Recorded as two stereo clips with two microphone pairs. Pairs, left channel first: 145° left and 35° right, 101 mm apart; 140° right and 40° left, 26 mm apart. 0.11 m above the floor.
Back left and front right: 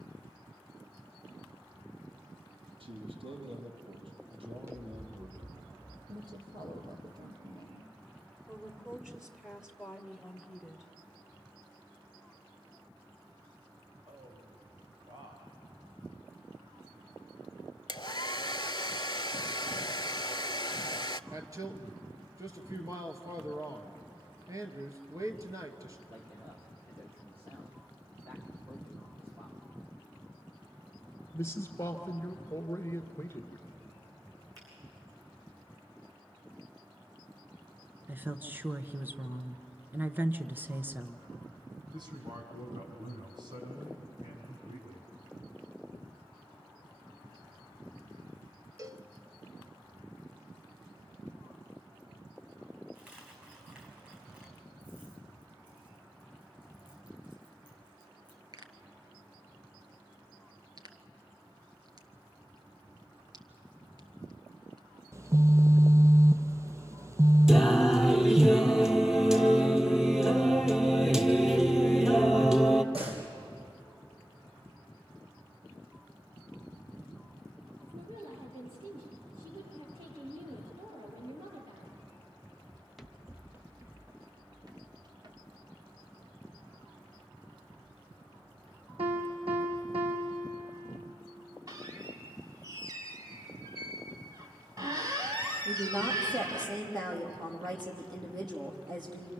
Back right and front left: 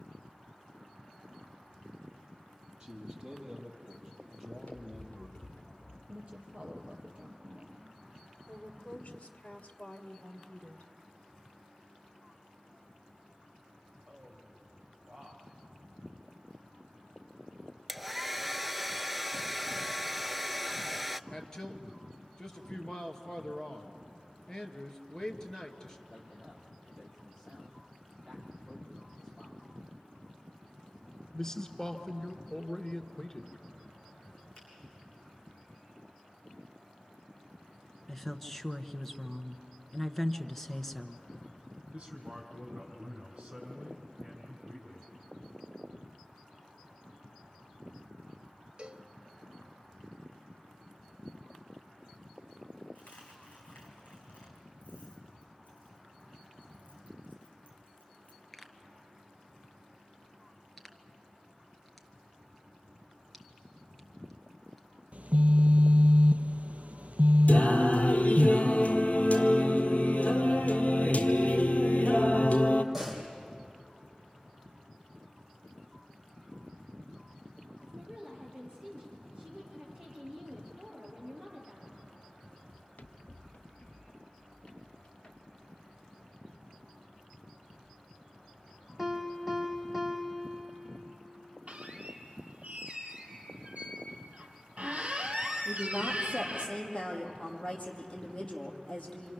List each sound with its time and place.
2.8 s a man speaking: 25° right, 3.5 m; by 5.5 s 50° right, 4.5 m
4.5 s running footsteps: 105° right, 4 m; by 6.0 s 90° right, 4 m
6.1 s a woman speaking: 5° left, 4.5 m
8.5 s a woman speaking: 120° right, 2 m
14.1 s a man speaking: 15° right, 7 m
17.9 s a hair dryer: 125° left, 0.5 m
21.3 s a man speaking: 75° right, 2.5 m
26.1 s a man speaking: 55° right, 7.5 m
31.3 s a man speaking: 170° left, 1.4 m
34.5 s a finger snap: 90° right, 8 m
38.1 s a woman speaking: 70° right, 1.1 m
41.9 s a man speaking: 5° right, 5.5 m
48.8 s a cowbell: 5° left, 1.2 m
53.0 s a dropped coin: 110° right, 4 m
58.5 s a pop: 55° right, 1.6 m
65.1 s a phone buzzing: 20° left, 0.5 m
67.5 s singing: 120° right, 1.6 m
72.9 s a door slam: 40° right, 4 m
77.8 s a woman speaking: 5° right, 9 m
82.7 s running footsteps: 140° right, 1.2 m; by 89.9 s 65° right, 6.5 m
89.0 s a piano: 45° right, 3 m
91.7 s a squeak: 10° left, 2.5 m
95.7 s a woman speaking: 80° right, 5 m